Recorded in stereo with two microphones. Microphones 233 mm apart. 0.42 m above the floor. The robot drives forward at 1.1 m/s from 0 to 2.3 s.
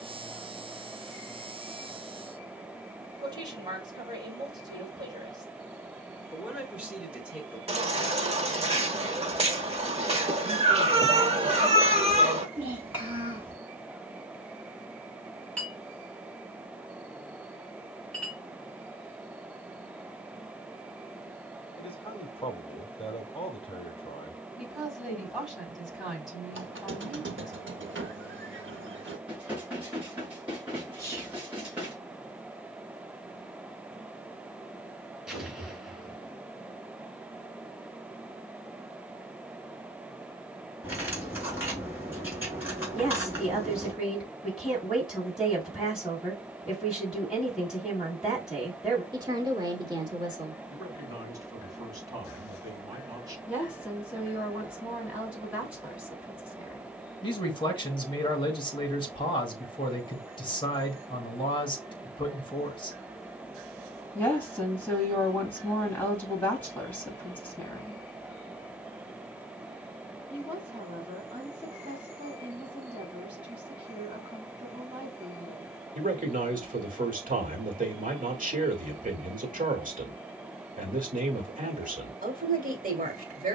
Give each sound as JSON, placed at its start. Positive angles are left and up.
{"t": 3.2, "sound": "a woman speaking", "side_deg": -20, "distance_m": 1.9}
{"t": 6.3, "sound": "a man speaking", "side_deg": -5, "distance_m": 1.5}
{"t": 7.7, "sound": "a baby crying", "side_deg": -30, "distance_m": 0.8}
{"t": 12.6, "sound": "a child speaking", "side_deg": -10, "distance_m": 3.5}
{"t": 15.6, "sound": "a clink", "side_deg": 5, "distance_m": 2.0}
{"t": 21.8, "sound": "a man speaking", "side_deg": 25, "distance_m": 0.9}
{"t": 24.6, "sound": "a woman speaking", "side_deg": 0, "distance_m": 3.0}
{"t": 26.5, "sound": "a squeak", "side_deg": -60, "distance_m": 0.6}
{"t": 29.3, "sound": "dishes clattering", "side_deg": -5, "distance_m": 3.5}
{"t": 31.0, "sound": "whispering", "side_deg": 15, "distance_m": 2.5}
{"t": 35.3, "sound": "an explosion", "side_deg": 0, "distance_m": 1.9}
{"t": 40.8, "sound": "cutlery clinking", "side_deg": -10, "distance_m": 3.0}
{"t": 42.9, "sound": "a woman speaking", "side_deg": -5, "distance_m": 3.0}
{"t": 49.1, "sound": "a woman speaking", "side_deg": -20, "distance_m": 1.4}
{"t": 50.7, "sound": "a man speaking", "side_deg": -15, "distance_m": 2.5}
{"t": 53.5, "sound": "a woman speaking", "side_deg": -5, "distance_m": 3.0}
{"t": 57.2, "sound": "a man speaking", "side_deg": 20, "distance_m": 1.4}
{"t": 64.2, "sound": "a woman speaking", "side_deg": 10, "distance_m": 2.0}
{"t": 70.3, "sound": "a woman speaking", "side_deg": -5, "distance_m": 3.5}
{"t": 76.0, "sound": "a man speaking", "side_deg": -35, "distance_m": 1.2}
{"t": 82.2, "sound": "a woman speaking", "side_deg": -40, "distance_m": 1.3}